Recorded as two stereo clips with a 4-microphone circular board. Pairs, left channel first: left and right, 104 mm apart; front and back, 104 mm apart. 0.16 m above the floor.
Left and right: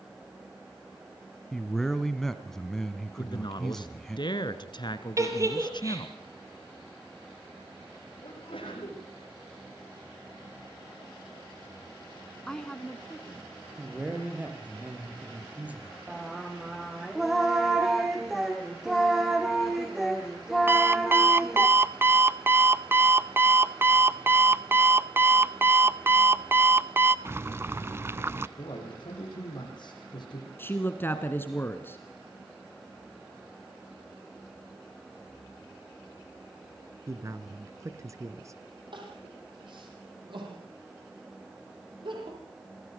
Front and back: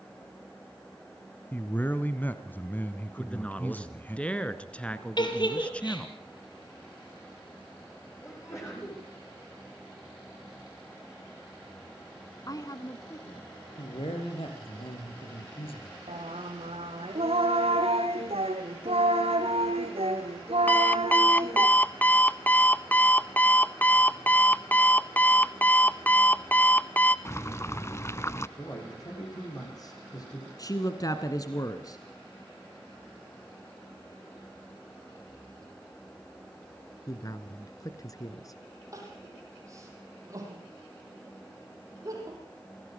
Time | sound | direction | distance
1.5 | a man speaking | 10° left | 1.0 m
3.2 | a man speaking | 75° left | 1.8 m
5.2 | a giggle | 35° right | 4 m
8.2 | a sneeze | 60° left | 10 m
12.5 | a woman speaking | 10° left | 1.7 m
13.8 | a man speaking | 15° right | 5 m
16.1 | singing | straight behind | 2.5 m
20.7 | an alarm clock | 50° right | 0.6 m
27.2 | boiling | 40° right | 0.6 m
28.6 | a man speaking | 50° left | 8.5 m
30.6 | a woman speaking | 30° left | 1.4 m
37.1 | a man speaking | 40° right | 1.8 m
38.9 | crying | 125° right | 7.5 m